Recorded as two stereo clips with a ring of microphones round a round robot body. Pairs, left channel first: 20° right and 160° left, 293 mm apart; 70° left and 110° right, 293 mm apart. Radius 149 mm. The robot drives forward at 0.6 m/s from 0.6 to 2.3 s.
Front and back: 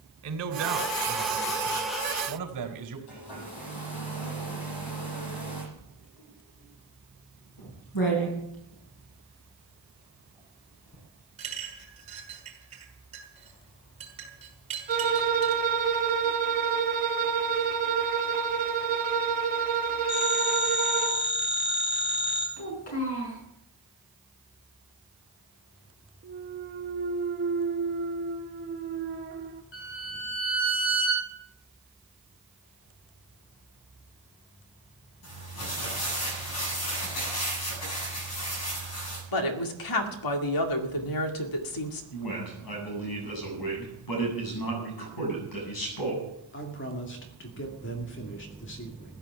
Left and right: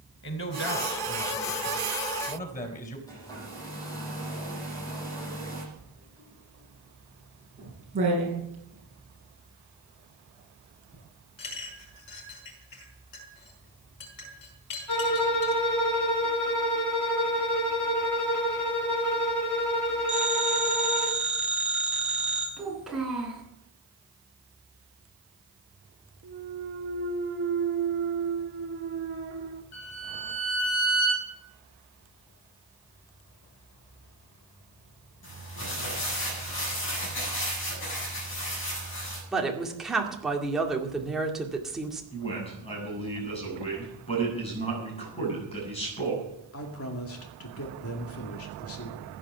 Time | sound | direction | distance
0.2 | a man speaking | 120° left | 3.5 m
3.1 | a hair dryer | 10° right | 8 m
5.7 | writing | 45° right | 6 m
11.4 | a clink | 85° left | 5 m
14.9 | a violin | 95° left | 3.5 m
20.1 | a phone ringing | 25° right | 5 m
22.6 | a child speaking | 25° right | 6.5 m
26.2 | a clunk | 155° right | 1.3 m
29.7 | a violin | 30° left | 6 m
35.2 | crumpling | 15° left | 7.5 m
39.3 | a woman speaking | 25° right | 2 m
42.1 | a man speaking | 5° right | 8.5 m
46.5 | a man speaking | 25° left | 2.5 m